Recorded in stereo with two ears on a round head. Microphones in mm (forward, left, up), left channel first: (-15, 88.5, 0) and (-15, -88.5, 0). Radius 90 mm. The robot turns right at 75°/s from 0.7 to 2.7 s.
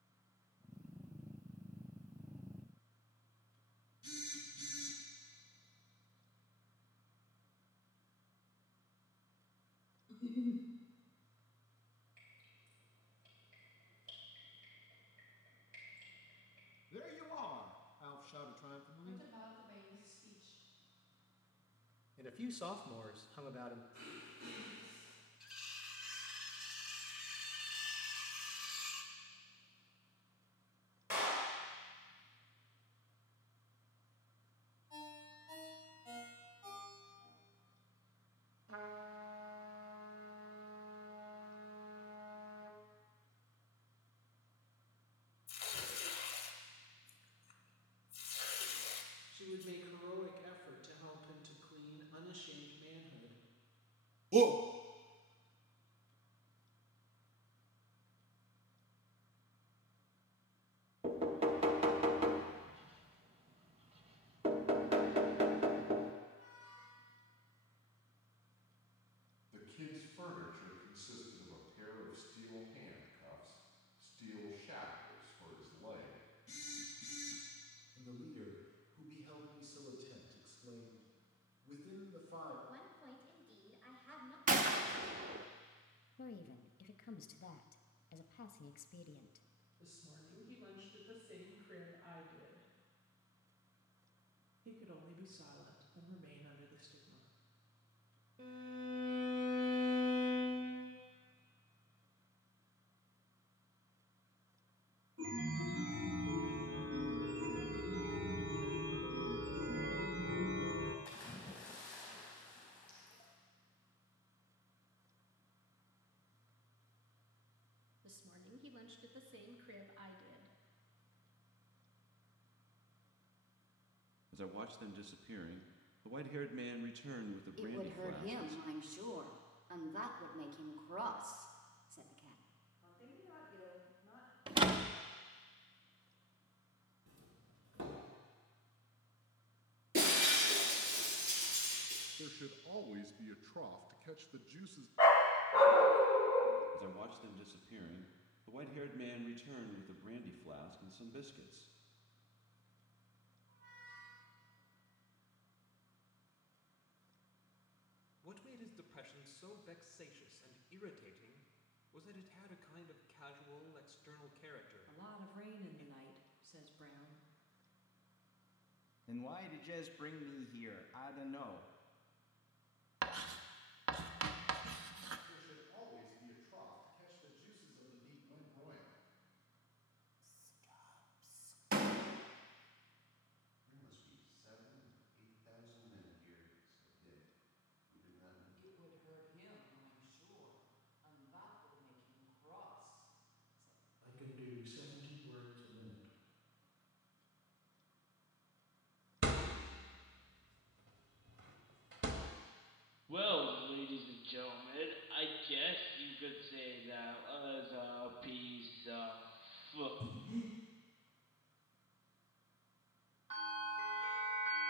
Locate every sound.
4.0 s a phone buzzing: 25° right (ahead or behind), 2 m
10.1 s a giggle: 20° left (ahead or behind), 3.5 m
12.2 s dripping: 40° right (ahead or behind), 3.5 m
16.9 s a man speaking: 30° left (ahead or behind), 0.9 m
19.0 s a woman speaking: 20° right (ahead or behind), 6.5 m
22.2 s a man speaking: 5° right (ahead or behind), 1.1 m
23.9 s throat clearing: 45° right (ahead or behind), 3 m
25.4 s cutlery clinking: 5° right (ahead or behind), 1.0 m
31.1 s a clap: 10° right (ahead or behind), 3 m
34.9 s a ringtone: 20° right (ahead or behind), 3.5 m
38.7 s a trumpet: 70° right (ahead or behind), 1.4 m
45.5 s tearing paper: 30° left (ahead or behind), 0.9 m
49.3 s a woman speaking: 60° right (ahead or behind), 3 m
54.3 s a shout: 30° right (ahead or behind), 0.8 m
61.0 s knocking: 30° right (ahead or behind), 0.9 m
66.2 s a squeak: 85° right, 3 m
69.5 s a man speaking: 35° right (ahead or behind), 5.5 m
76.5 s a phone buzzing: 15° left (ahead or behind), 3.5 m
78.0 s a man speaking: 40° right (ahead or behind), 4.5 m
82.7 s a woman speaking: 5° right (ahead or behind), 3.5 m
84.5 s a gunshot: 40° right (ahead or behind), 0.8 m
86.2 s a woman speaking: 45° left (ahead or behind), 0.7 m
89.8 s a woman speaking: 15° right (ahead or behind), 3 m
94.7 s a woman speaking: 45° right (ahead or behind), 1.4 m
98.4 s a violin: 40° right (ahead or behind), 1.1 m
105.2 s a chime: 55° right (ahead or behind), 1.3 m
111.0 s a splash: 5° left (ahead or behind), 3.5 m
118.0 s a woman speaking: 60° right (ahead or behind), 1.5 m
124.3 s a man speaking: 60° right (ahead or behind), 0.8 m
127.6 s a woman speaking: 40° right (ahead or behind), 1.4 m
132.8 s a woman speaking: 15° left (ahead or behind), 2.5 m
134.5 s a door slam: 25° right (ahead or behind), 0.6 m
137.1 s a doorbell: 70° right (ahead or behind), 2 m
139.9 s breaking glass: 65° right (ahead or behind), 7 m
142.2 s a man speaking: 55° right (ahead or behind), 0.7 m
145.0 s a dog barking: 20° left (ahead or behind), 1.7 m
146.7 s a man speaking: 35° right (ahead or behind), 1.0 m
153.5 s a squeak: 60° right (ahead or behind), 2.5 m
158.2 s a man speaking: 5° left (ahead or behind), 1.0 m
164.9 s a woman speaking: 55° right (ahead or behind), 1.6 m
169.1 s a man speaking: 20° left (ahead or behind), 0.9 m
173.0 s writing: 80° right, 0.7 m
175.3 s a man speaking: 35° right (ahead or behind), 5 m
180.2 s whispering: 15° right (ahead or behind), 1.3 m
181.7 s a door slam: 45° right (ahead or behind), 0.8 m
183.7 s a man speaking: 20° right (ahead or behind), 6 m
188.6 s a woman speaking: 45° right (ahead or behind), 5 m
194.0 s a man speaking: 75° right (ahead or behind), 3.5 m
199.2 s a thud: 60° right (ahead or behind), 1.2 m
203.1 s laughter: 30° right (ahead or behind), 1.3 m
210.0 s breathing: 10° right (ahead or behind), 5 m
213.3 s a bell: 30° right (ahead or behind), 5 m